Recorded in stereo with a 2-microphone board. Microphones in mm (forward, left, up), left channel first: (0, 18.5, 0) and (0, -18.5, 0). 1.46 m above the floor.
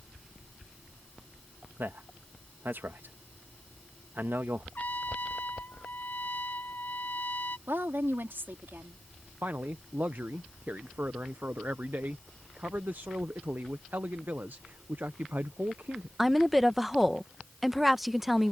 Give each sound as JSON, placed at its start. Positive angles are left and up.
{"t": 1.8, "sound": "a man speaking", "side_deg": -70}
{"t": 4.8, "sound": "a trumpet", "side_deg": 55}
{"t": 7.7, "sound": "a woman speaking", "side_deg": -70}
{"t": 9.4, "sound": "a man speaking", "side_deg": -60}
{"t": 16.2, "sound": "a woman speaking", "side_deg": -5}